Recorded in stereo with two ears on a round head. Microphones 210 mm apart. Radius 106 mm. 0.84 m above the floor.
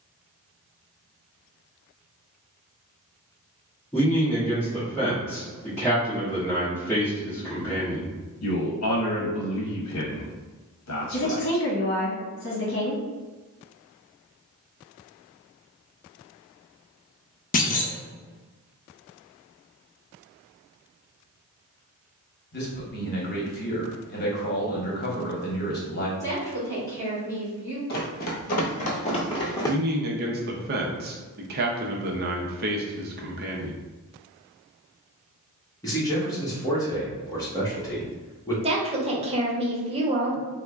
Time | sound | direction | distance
3.9 | a man speaking | 10° left (ahead or behind) | 1.3 m
8.4 | a man speaking | 60° left (ahead or behind) | 0.9 m
11.1 | a woman speaking | 50° left (ahead or behind) | 1.1 m
17.5 | a clunk | 35° left (ahead or behind) | 0.7 m
22.5 | a man speaking | 40° left (ahead or behind) | 1.0 m
26.2 | a woman speaking | 15° left (ahead or behind) | 1.8 m
27.9 | running footsteps | 45° left (ahead or behind) | 1.1 m
29.6 | a man speaking | 40° right (ahead or behind) | 0.5 m
35.8 | a man speaking | 15° left (ahead or behind) | 1.1 m
38.6 | a woman speaking | 25° right (ahead or behind) | 0.9 m